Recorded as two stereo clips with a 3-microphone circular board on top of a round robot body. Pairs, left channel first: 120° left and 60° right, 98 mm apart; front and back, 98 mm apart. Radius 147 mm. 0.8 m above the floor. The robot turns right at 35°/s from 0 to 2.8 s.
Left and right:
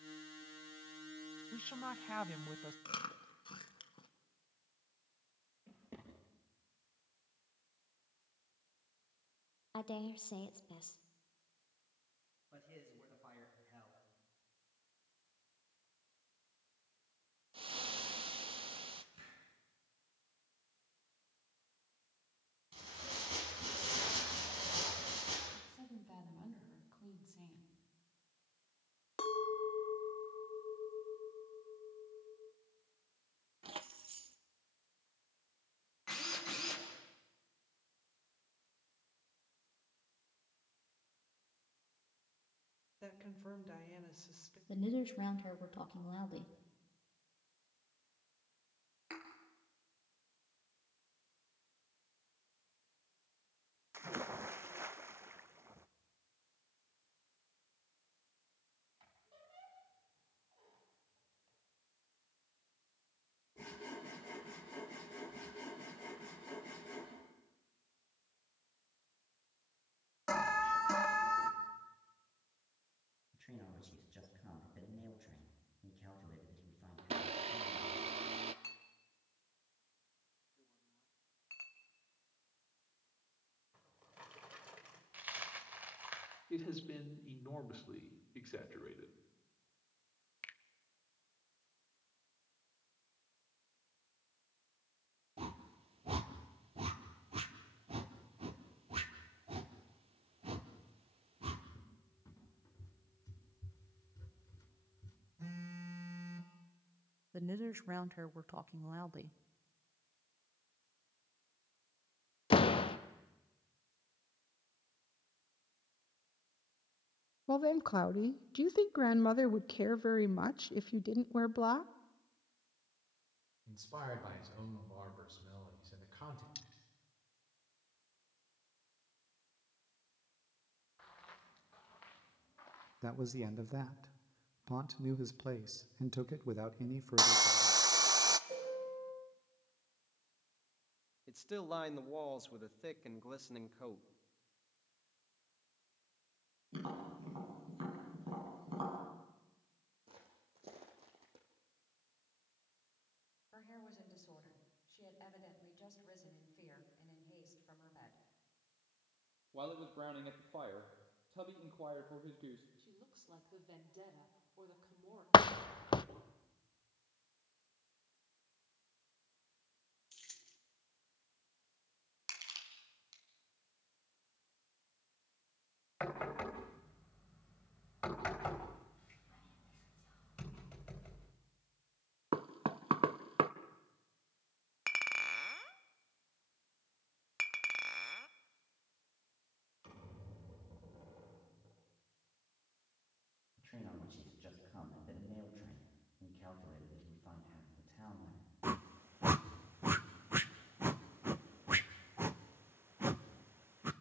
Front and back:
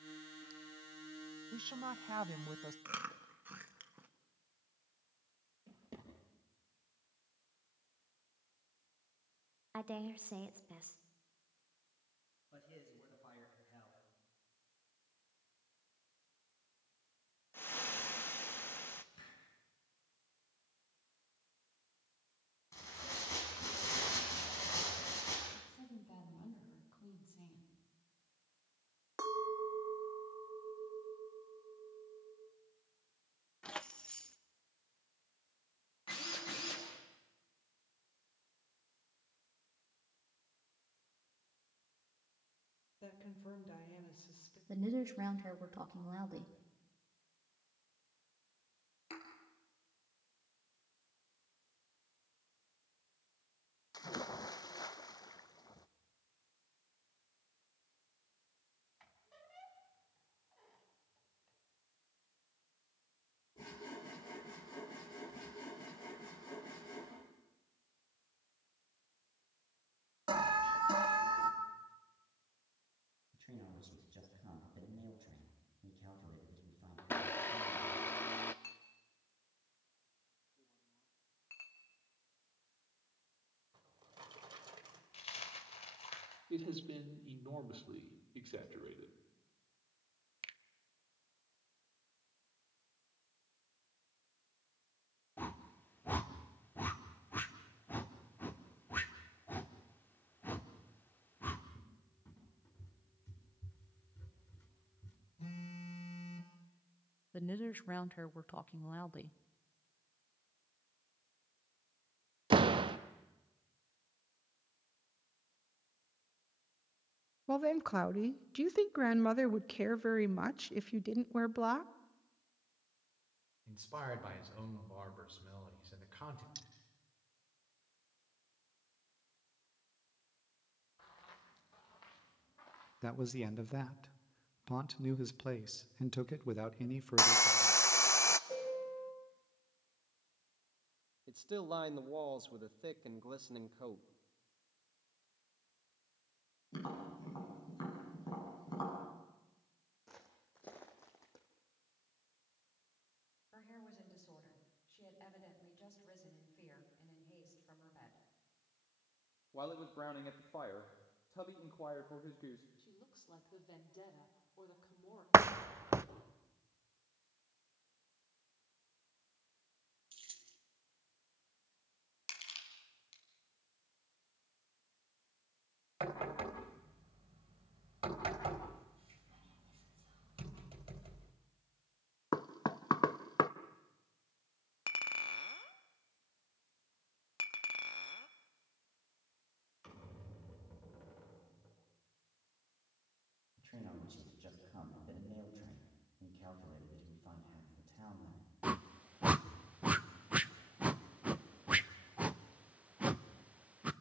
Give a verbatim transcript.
We shall not have him with us. I dare say it's best. But his were the fire of hell. Seven fathom under her, clean sand. That confirmed Diana's suspicion. The knitters round her were talking loudly. The train on which he had just come had been a mail train, and he calculated that he would find it. It has been enormously exaggerated. The knitters round her were talking loudly. Well then, Cloudy, do you think Grandmother would care very much if you didn't wear black? Inspired by his own barbarous melodies and the content. That was the end of that. Pont knew his place and took it without any further thought. It still lined the walls with a thick and glistening coat. Her hair was in disorder. She had evidently just risen in fear and in haste from her bed. While it was browning at the fire, Tubby inquired for his goose. She looks like the Vendetta or the Camorra. The train on which he had just come had been a mail train, and he calculated that he would find half of the town there.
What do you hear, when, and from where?
1.5 s a woman speaking: 175° right, 0.6 m; by 2.8 s 130° right, 0.6 m
2.9 s chewing: 115° left, 1.3 m
5.7 s a drawer: 130° right, 6 m
9.7 s a woman speaking: 110° left, 1.4 m
12.5 s a man speaking: 5° left, 8.5 m
17.5 s frying: 65° right, 1.2 m
19.1 s a hiss: 35° right, 5 m
22.7 s tearing paper: 55° right, 10 m
25.5 s a woman speaking: 25° left, 5.5 m
29.2 s a clink: 120° left, 1.1 m
33.6 s keys jangling: 80° right, 0.7 m
36.1 s a drill: 35° left, 8 m
43.0 s a woman speaking: 25° left, 4 m
44.7 s a woman speaking: 120° left, 1.7 m
49.1 s a thud: 15° left, 4.5 m
53.9 s a splash: 10° right, 0.9 m
59.0 s a squeak: 90° right, 4 m
63.6 s sawing: 45° left, 9.5 m
70.3 s an alarm: 155° right, 3 m
73.3 s a man speaking: 145° right, 8 m
77.0 s a blender: 65° right, 0.6 m
78.6 s a clink: 60° left, 1.8 m
83.7 s a drawer: 135° right, 2.5 m
85.1 s a dropped coin: 10° left, 1.5 m
86.5 s a man speaking: 160° right, 2.5 m
90.4 s a finger snap: 165° right, 0.6 m
95.4 s a whoosh: 70° right, 1.2 m
101.8 s a cupboard door: 60° left, 5 m
105.4 s a phone buzzing: straight ahead, 3 m
107.3 s a woman speaking: 50° right, 0.8 m
112.5 s a door slam: 145° left, 0.6 m
117.5 s a woman speaking: 90° left, 0.6 m
123.7 s a man speaking: 105° right, 4.5 m
126.5 s cutlery clinking: 135° left, 1.9 m
131.0 s footsteps: 40° left, 5.5 m; by 132.9 s 60° left, 5 m
133.0 s a man speaking: 85° right, 0.9 m
137.2 s sawing: 45° right, 0.8 m
138.5 s a piano: 75° right, 4.5 m
141.3 s a man speaking: 150° right, 0.9 m
146.7 s tapping: 40° right, 8 m
150.1 s footsteps: 85° right, 3 m; by 151.4 s 50° right, 2.5 m
153.5 s a woman speaking: 65° left, 4.5 m
159.5 s a man speaking: 50° right, 1.6 m
162.8 s a woman speaking: 35° right, 3.5 m
165.3 s a door slam: 125° left, 0.7 m
170.1 s keys jangling: 155° right, 1.4 m
172.3 s crushing: 15° right, 2.5 m
176.0 s knocking: 160° right, 3.5 m
182.3 s knocking: 45° right, 0.7 m
184.9 s a clink: 30° left, 0.9 m
189.8 s a squeak: 85° right, 9 m
193.6 s a man speaking: 135° right, 5 m
198.6 s a whoosh: 110° right, 0.9 m